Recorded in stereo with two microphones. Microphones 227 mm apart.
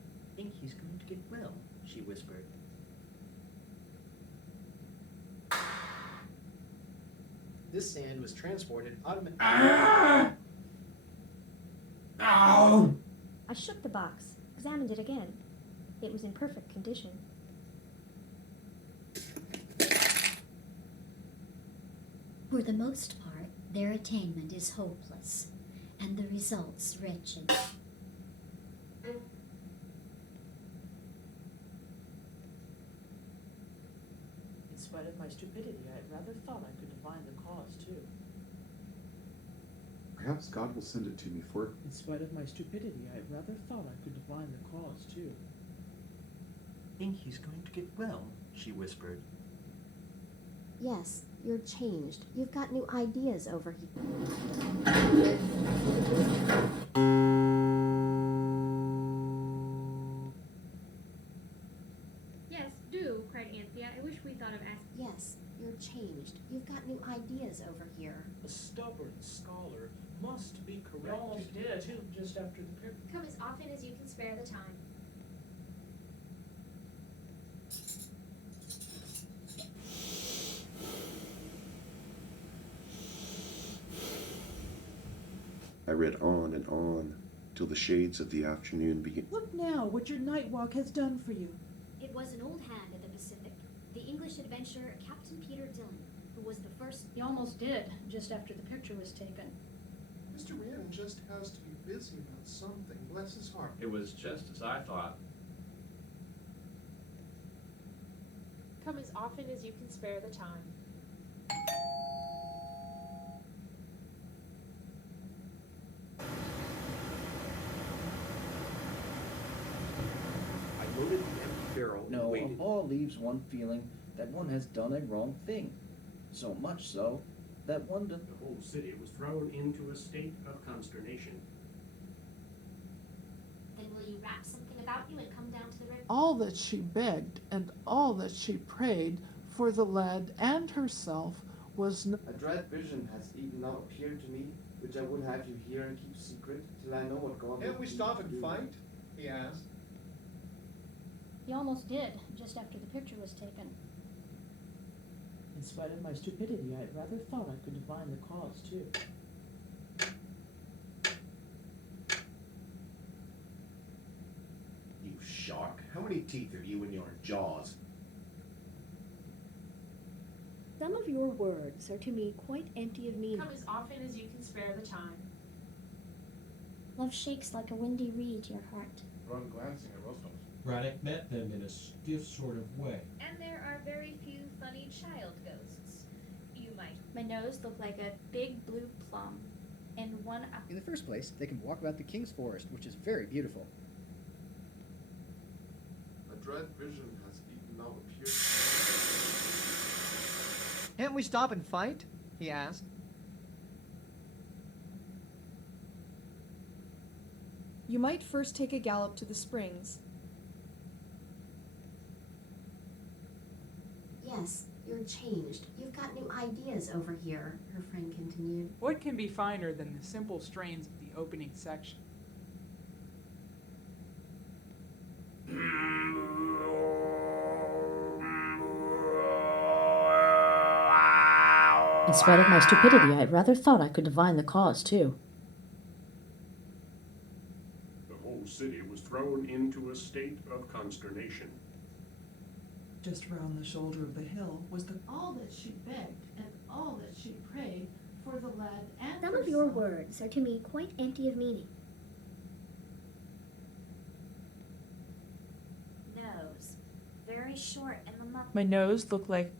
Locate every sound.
0.4 s a man speaking: 50° left (ahead or behind), 2.0 m
5.5 s a clap: 50° left (ahead or behind), 3.5 m
7.7 s a man speaking: 55° left (ahead or behind), 2.0 m
9.4 s a shout: 65° left (ahead or behind), 2.5 m
13.5 s a woman speaking: 20° left (ahead or behind), 0.7 m
19.1 s a pop: 45° right (ahead or behind), 0.7 m
22.5 s a woman speaking: 50° left (ahead or behind), 1.3 m
27.5 s a snare drum: 65° left (ahead or behind), 3.5 m
29.0 s a violin: 15° left (ahead or behind), 2.0 m
34.7 s a woman speaking: 65° left (ahead or behind), 3.5 m
40.2 s a man speaking: 15° left (ahead or behind), 1.2 m
41.8 s a woman speaking: 40° left (ahead or behind), 0.8 m
47.0 s a man speaking: 15° left (ahead or behind), 2 m
50.8 s a woman speaking: 15° left (ahead or behind), 0.6 m
54.0 s a sliding door: 20° right (ahead or behind), 0.8 m
57.0 s a guitar: 20° left (ahead or behind), 1.6 m
62.5 s a woman speaking: 45° right (ahead or behind), 1.3 m
64.9 s a woman speaking: 35° left (ahead or behind), 1.5 m
68.4 s a man speaking: 65° left (ahead or behind), 3.5 m
71.0 s a woman speaking: 50° left (ahead or behind), 3.5 m
73.1 s a woman speaking: 30° left (ahead or behind), 6.5 m
77.7 s cutlery clinking: 50° left (ahead or behind), 6.5 m
79.8 s breathing: 50° left (ahead or behind), 6.5 m
85.9 s a man speaking: 50° right (ahead or behind), 0.8 m
89.3 s a woman speaking: 15° left (ahead or behind), 1.5 m
92.0 s a woman speaking: 65° left (ahead or behind), 2 m
97.2 s a woman speaking: 60° left (ahead or behind), 2.5 m
100.3 s a man speaking: 50° left (ahead or behind), 2 m
103.8 s a man speaking: 40° left (ahead or behind), 5 m
108.8 s a woman speaking: 5° right (ahead or behind), 0.9 m
111.5 s a doorbell: 30° left (ahead or behind), 2.0 m
116.2 s a hiss: 15° left (ahead or behind), 2 m
120.8 s a man speaking: 40° left (ahead or behind), 1.3 m
122.1 s a man speaking: 40° left (ahead or behind), 1.5 m
128.3 s a man speaking: 50° left (ahead or behind), 7 m
133.8 s a woman speaking: 75° left (ahead or behind), 4 m
136.1 s a woman speaking: 15° right (ahead or behind), 0.6 m
142.3 s a man speaking: 55° left (ahead or behind), 1.8 m
147.6 s a man speaking: 45° left (ahead or behind), 2 m
151.5 s a woman speaking: 20° right (ahead or behind), 1.1 m
155.6 s a woman speaking: 25° left (ahead or behind), 1.1 m
158.9 s ticking: 15° left (ahead or behind), 1.2 m
165.0 s a man speaking: 15° left (ahead or behind), 2.5 m
170.8 s a woman speaking: 30° right (ahead or behind), 0.7 m
173.3 s a woman speaking: 55° left (ahead or behind), 4 m
177.0 s a woman speaking: 25° left (ahead or behind), 1.3 m
179.3 s a man speaking: 25° left (ahead or behind), 2.5 m
180.6 s a man speaking: 30° left (ahead or behind), 6.5 m
183.2 s a woman speaking: 35° left (ahead or behind), 4 m
187.1 s a woman speaking: 45° left (ahead or behind), 2.0 m
190.7 s a man speaking: 35° left (ahead or behind), 0.7 m
196.3 s a man speaking: 65° left (ahead or behind), 4 m
198.2 s frying: 55° right (ahead or behind), 0.6 m
201.0 s a man speaking: centre (ahead or behind), 0.5 m
207.9 s a woman speaking: 25° left (ahead or behind), 0.6 m
214.2 s a woman speaking: 40° left (ahead or behind), 5 m
218.8 s a woman speaking: centre (ahead or behind), 1.0 m
225.5 s singing: 40° left (ahead or behind), 2 m
232.1 s a woman speaking: 20° left (ahead or behind), 0.6 m
238.1 s a man speaking: 70° left (ahead or behind), 2.5 m
243.0 s a woman speaking: 65° left (ahead or behind), 3 m
245.1 s a woman speaking: 75° left (ahead or behind), 3.5 m
249.2 s a woman speaking: 50° right (ahead or behind), 1.0 m
256.1 s a woman speaking: 60° left (ahead or behind), 2 m
258.5 s a woman speaking: centre (ahead or behind), 0.6 m